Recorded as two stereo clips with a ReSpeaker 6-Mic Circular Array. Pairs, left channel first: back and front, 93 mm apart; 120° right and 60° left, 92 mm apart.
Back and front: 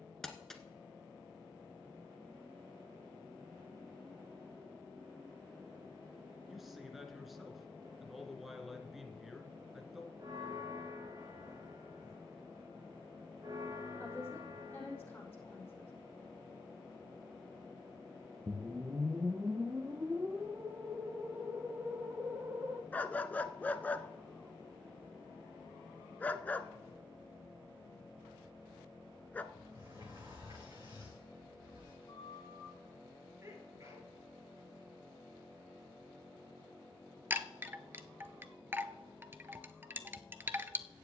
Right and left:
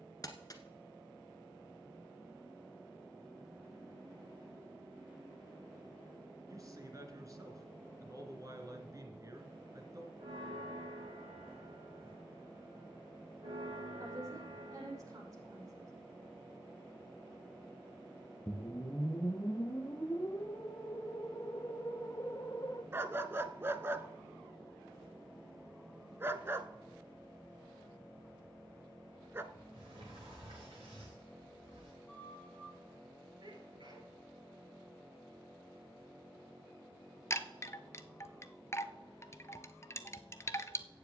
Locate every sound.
0.2 s crumpling: 95° right, 1.0 m
6.5 s a man speaking: 85° left, 1.9 m
10.2 s a bell: 50° left, 5.5 m
14.0 s a woman speaking: 105° left, 5 m
18.5 s a whoosh: 65° right, 1.1 m
22.9 s a dog barking: 115° left, 0.6 m
29.5 s a sliding door: 45° left, 6.5 m
32.1 s a flute: 170° left, 1.6 m
33.4 s a sneeze: 50° left, 3 m
37.3 s a chime: 65° right, 0.5 m